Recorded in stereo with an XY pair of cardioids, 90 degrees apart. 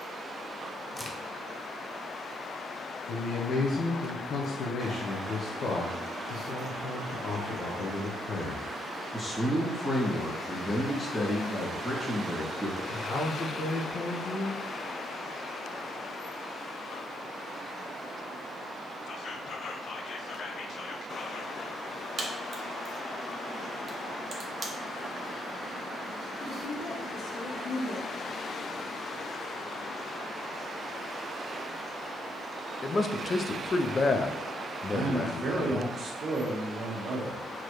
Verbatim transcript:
In the amazing consternation of this thought, the soul turned to Antabar over the prayer. The smooth framework was then be steadied by a friction brake with it. How is it going to you? It must have tasted pretty bad. Then that very long spoiled one another.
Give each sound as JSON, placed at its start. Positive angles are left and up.
{"t": 1.0, "sound": "a crack", "azimuth_deg": 15, "distance_m": 0.7}
{"t": 3.1, "sound": "a man speaking", "azimuth_deg": 60, "distance_m": 0.9}
{"t": 9.1, "sound": "a man speaking", "azimuth_deg": 30, "distance_m": 1.9}
{"t": 12.9, "sound": "a man speaking", "azimuth_deg": 60, "distance_m": 1.1}
{"t": 19.1, "sound": "whispering", "azimuth_deg": 55, "distance_m": 0.7}
{"t": 22.2, "sound": "a crack", "azimuth_deg": -45, "distance_m": 1.0}
{"t": 26.4, "sound": "a woman speaking", "azimuth_deg": 50, "distance_m": 1.4}
{"t": 32.8, "sound": "a man speaking", "azimuth_deg": 35, "distance_m": 0.5}
{"t": 34.9, "sound": "a man speaking", "azimuth_deg": -55, "distance_m": 1.4}